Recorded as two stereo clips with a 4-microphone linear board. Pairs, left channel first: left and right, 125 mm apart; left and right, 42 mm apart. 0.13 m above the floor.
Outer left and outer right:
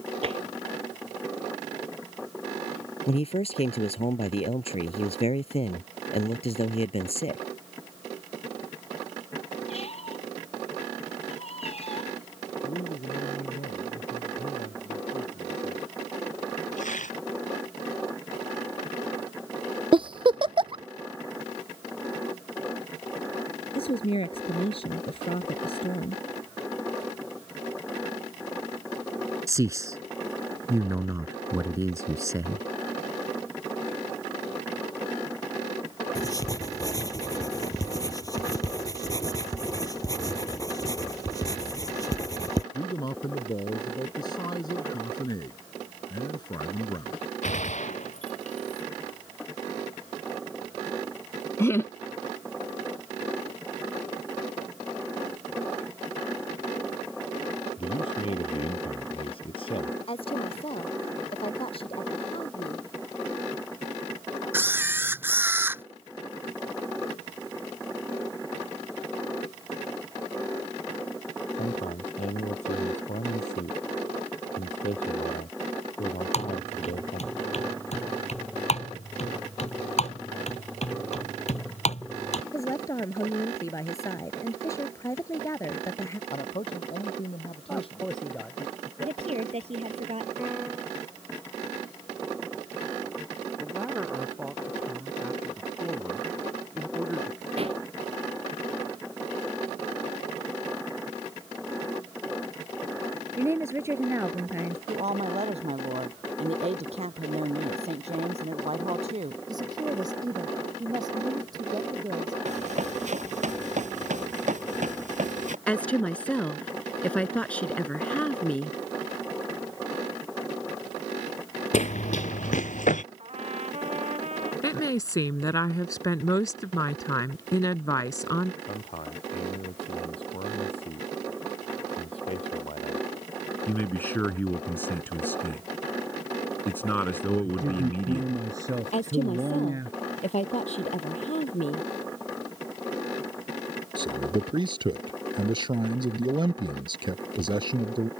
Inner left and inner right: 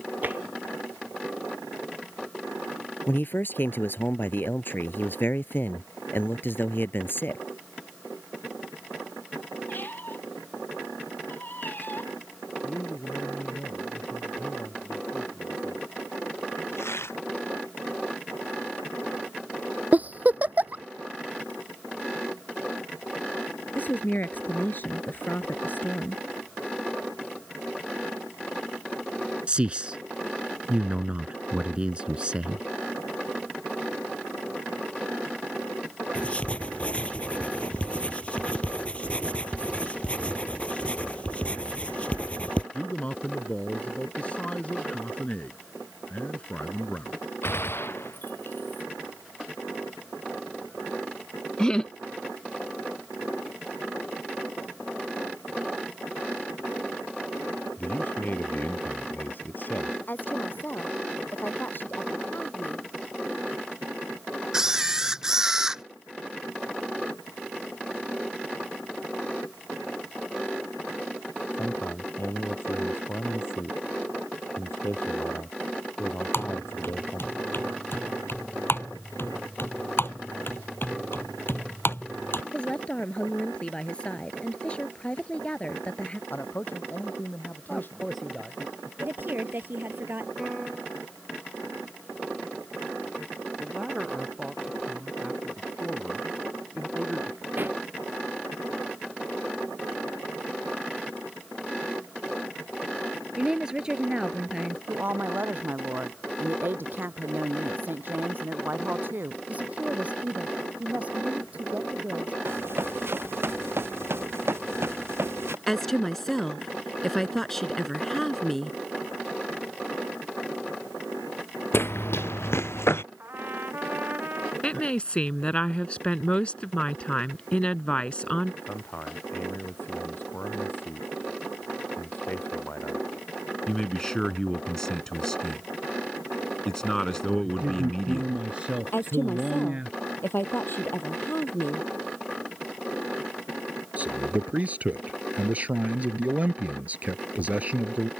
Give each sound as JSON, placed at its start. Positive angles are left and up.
{"t": 0.2, "sound": "tapping", "side_deg": -55}
{"t": 3.1, "sound": "a man speaking", "side_deg": 55}
{"t": 9.7, "sound": "a squeak", "side_deg": 55}
{"t": 12.6, "sound": "a man speaking", "side_deg": 80}
{"t": 16.7, "sound": "tearing paper", "side_deg": 85}
{"t": 19.9, "sound": "a giggle", "side_deg": -45}
{"t": 23.7, "sound": "a woman speaking", "side_deg": 50}
{"t": 29.5, "sound": "a man speaking", "side_deg": -25}
{"t": 36.1, "sound": "writing", "side_deg": 30}
{"t": 42.7, "sound": "a man speaking", "side_deg": 35}
{"t": 47.4, "sound": "a gunshot", "side_deg": 70}
{"t": 51.6, "sound": "laughter", "side_deg": 20}
{"t": 57.8, "sound": "a man speaking", "side_deg": 45}
{"t": 60.1, "sound": "a woman speaking", "side_deg": 50}
{"t": 64.5, "sound": "a camera shutter", "side_deg": -15}
{"t": 71.5, "sound": "a man speaking", "side_deg": 70}
{"t": 76.3, "sound": "typing on a keyboard", "side_deg": 60}
{"t": 82.5, "sound": "a woman speaking", "side_deg": 25}
{"t": 86.3, "sound": "a man speaking", "side_deg": 50}
{"t": 87.7, "sound": "a man speaking", "side_deg": 5}
{"t": 89.0, "sound": "a woman speaking", "side_deg": -55}
{"t": 90.4, "sound": "a piano", "side_deg": -15}
{"t": 93.6, "sound": "a man speaking", "side_deg": -15}
{"t": 97.6, "sound": "a pop", "side_deg": -50}
{"t": 103.4, "sound": "a woman speaking", "side_deg": -20}
{"t": 104.9, "sound": "a woman speaking", "side_deg": -55}
{"t": 109.5, "sound": "a woman speaking", "side_deg": -30}
{"t": 112.5, "sound": "running footsteps", "side_deg": -70}
{"t": 115.7, "sound": "a woman speaking", "side_deg": 10}
{"t": 121.7, "sound": "running footsteps", "side_deg": 70}
{"t": 123.2, "sound": "a trumpet", "side_deg": -55}
{"t": 124.6, "sound": "a woman speaking", "side_deg": 30}
{"t": 128.6, "sound": "a man speaking", "side_deg": 55}
{"t": 133.7, "sound": "a man speaking", "side_deg": 15}
{"t": 137.4, "sound": "a man speaking", "side_deg": -25}
{"t": 138.9, "sound": "a woman speaking", "side_deg": 65}
{"t": 144.0, "sound": "a man speaking", "side_deg": -40}